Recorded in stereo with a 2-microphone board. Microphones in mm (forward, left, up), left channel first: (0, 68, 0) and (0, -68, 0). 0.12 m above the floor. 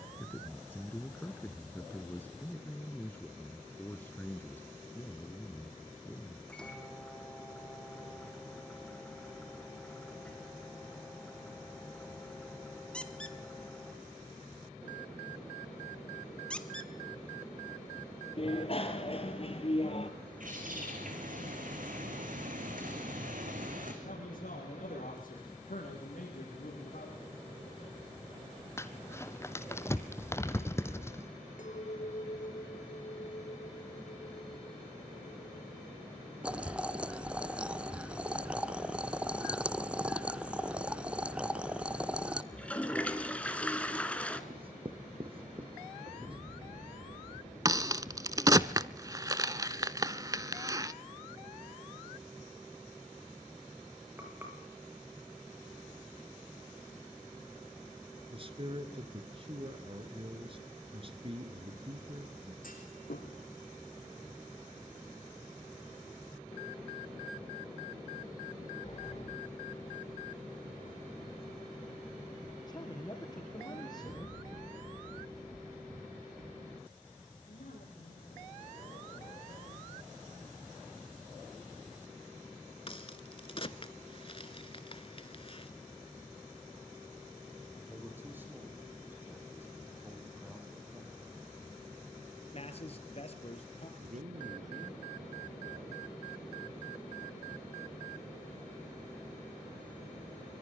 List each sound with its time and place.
0.2 s a man speaking: 15° left (ahead or behind), 1.2 m
6.5 s a microwave: 5° left (ahead or behind), 4.5 m
12.9 s a squeak: 5° left (ahead or behind), 1.5 m
18.4 s a bicycle bell: 40° left (ahead or behind), 2 m
20.4 s a bird: 70° right (ahead or behind), 4 m
24.0 s a man speaking: 80° left, 5.5 m
28.8 s crumpling: 20° left (ahead or behind), 1.1 m
31.6 s a clink: 60° left (ahead or behind), 1.5 m
36.4 s boiling: 10° right (ahead or behind), 0.6 m
42.5 s a toilet flushing: 10° left (ahead or behind), 1.7 m
44.5 s writing: 40° right (ahead or behind), 1.1 m
47.6 s a crack: 25° right (ahead or behind), 0.6 m
54.2 s frying: 15° right (ahead or behind), 9 m
58.3 s a man speaking: 40° right (ahead or behind), 1.8 m
62.6 s a clunk: 75° left (ahead or behind), 5.5 m
68.8 s a sliding door: 40° left (ahead or behind), 8 m
72.7 s a woman speaking: 30° left (ahead or behind), 4 m
77.5 s a woman speaking: 60° left (ahead or behind), 9.5 m
82.9 s a crack: 40° left (ahead or behind), 0.9 m
87.8 s a man speaking: 15° right (ahead or behind), 6 m
92.5 s a man speaking: 45° left (ahead or behind), 2.5 m
94.0 s a man speaking: 60° right (ahead or behind), 2 m